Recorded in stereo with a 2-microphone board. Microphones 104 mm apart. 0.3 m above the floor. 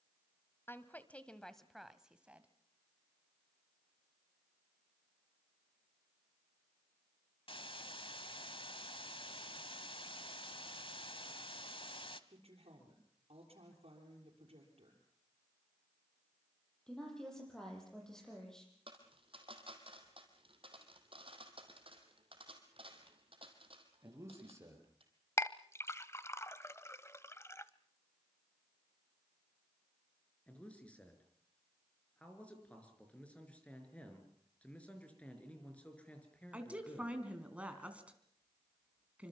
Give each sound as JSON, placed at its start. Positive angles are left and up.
{"t": 0.7, "sound": "a woman speaking", "side_deg": 25, "distance_m": 1.5}
{"t": 7.5, "sound": "a hiss", "side_deg": 60, "distance_m": 1.1}
{"t": 12.3, "sound": "a woman speaking", "side_deg": -70, "distance_m": 6.5}
{"t": 16.9, "sound": "a woman speaking", "side_deg": 5, "distance_m": 8.5}
{"t": 18.9, "sound": "a dropped coin", "side_deg": -60, "distance_m": 3.5}
{"t": 24.0, "sound": "a man speaking", "side_deg": -30, "distance_m": 7.0}
{"t": 25.4, "sound": "a clink", "side_deg": 25, "distance_m": 0.8}
{"t": 30.5, "sound": "a man speaking", "side_deg": 10, "distance_m": 5.0}
{"t": 36.5, "sound": "a woman speaking", "side_deg": -15, "distance_m": 3.5}